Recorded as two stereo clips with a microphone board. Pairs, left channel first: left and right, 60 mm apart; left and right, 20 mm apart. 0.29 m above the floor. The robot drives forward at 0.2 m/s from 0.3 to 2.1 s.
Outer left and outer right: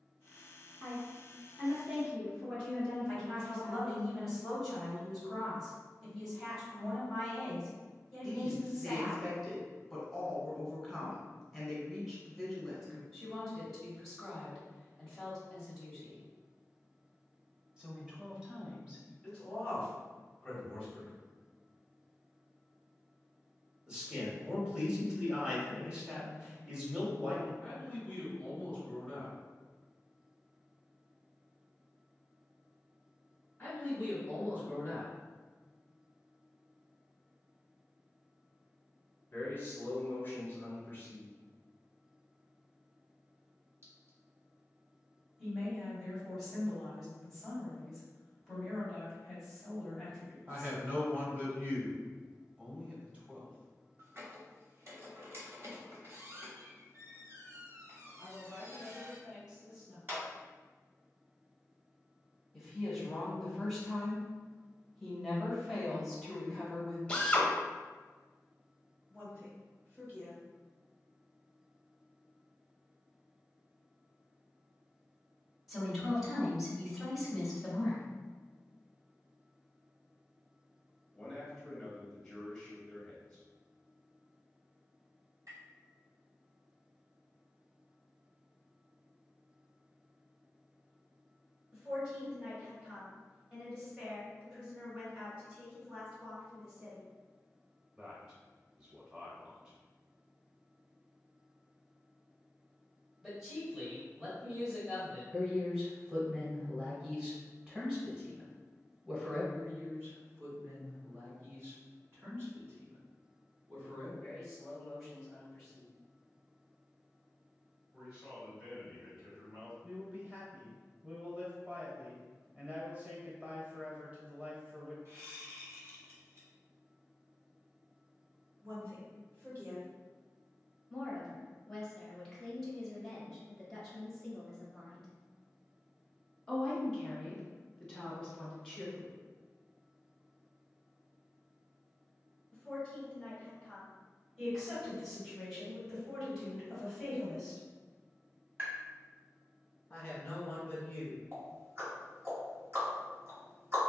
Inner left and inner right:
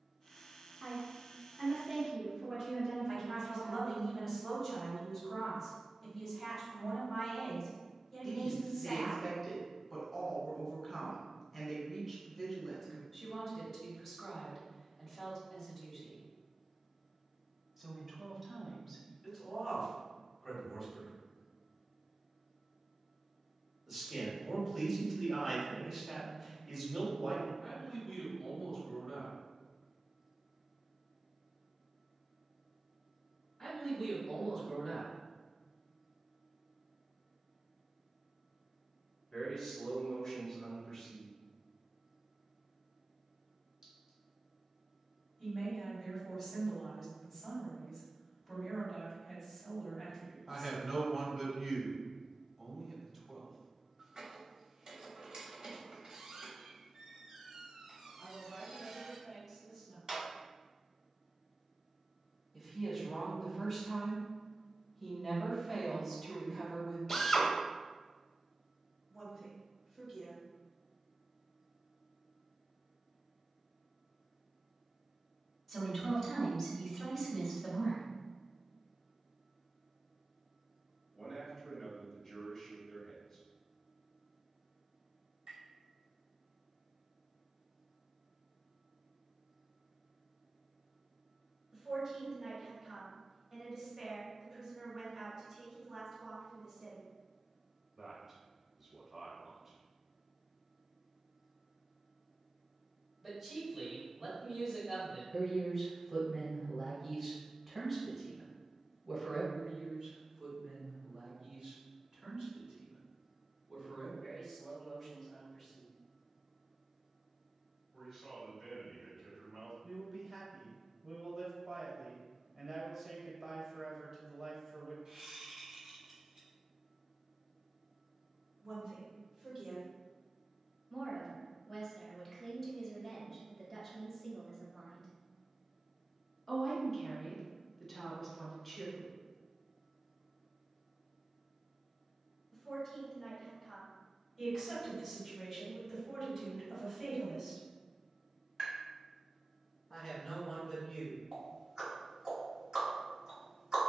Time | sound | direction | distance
0.8 | a woman speaking | 30° right (ahead or behind) | 1.6 m
3.1 | a woman speaking | 5° left (ahead or behind) | 1.7 m
8.2 | a woman speaking | centre (ahead or behind) | 1.0 m
13.1 | a woman speaking | 5° left (ahead or behind) | 1.5 m
17.8 | a woman speaking | 15° right (ahead or behind) | 0.9 m
19.2 | a man speaking | 10° left (ahead or behind) | 1.8 m
23.9 | a man speaking | 15° right (ahead or behind) | 1.0 m
27.6 | a man speaking | 15° left (ahead or behind) | 1.6 m
33.6 | a man speaking | 25° left (ahead or behind) | 1.5 m
39.3 | a man speaking | 35° left (ahead or behind) | 1.4 m
43.8 | a clink | 40° right (ahead or behind) | 0.9 m
45.4 | a woman speaking | 5° left (ahead or behind) | 1.9 m
50.5 | a man speaking | 35° right (ahead or behind) | 1.1 m
52.6 | a man speaking | 20° right (ahead or behind) | 1.2 m
54.0 | a squeak | 45° right (ahead or behind) | 0.7 m
58.2 | a woman speaking | 10° right (ahead or behind) | 1.4 m
60.1 | a clap | 40° right (ahead or behind) | 1.4 m
62.5 | a woman speaking | centre (ahead or behind) | 1.0 m
67.1 | a drill | 20° left (ahead or behind) | 0.5 m
69.1 | a woman speaking | 30° right (ahead or behind) | 1.2 m
75.7 | a woman speaking | 5° right (ahead or behind) | 1.6 m
81.2 | a man speaking | 10° left (ahead or behind) | 1.2 m
85.5 | tapping | 60° right (ahead or behind) | 2.0 m
91.7 | a woman speaking | 10° right (ahead or behind) | 1.5 m
98.0 | a man speaking | 10° right (ahead or behind) | 0.9 m
103.2 | a man speaking | 5° right (ahead or behind) | 1.3 m
105.3 | a man speaking | 10° right (ahead or behind) | 1.1 m
109.5 | a man speaking | 45° right (ahead or behind) | 1.8 m
114.2 | a man speaking | 5° left (ahead or behind) | 1.7 m
117.9 | a man speaking | 15° right (ahead or behind) | 1.4 m
119.8 | a man speaking | 20° right (ahead or behind) | 0.9 m
125.0 | a whoosh | 50° right (ahead or behind) | 0.9 m
128.6 | a woman speaking | 40° right (ahead or behind) | 1.8 m
130.9 | a woman speaking | 5° left (ahead or behind) | 1.0 m
136.5 | a woman speaking | 10° left (ahead or behind) | 1.0 m
142.5 | a woman speaking | 20° left (ahead or behind) | 1.0 m
144.4 | a woman speaking | centre (ahead or behind) | 1.9 m
148.6 | tapping | 35° right (ahead or behind) | 0.9 m
149.9 | a man speaking | 25° left (ahead or behind) | 0.9 m
151.3 | ticking | 45° right (ahead or behind) | 1.9 m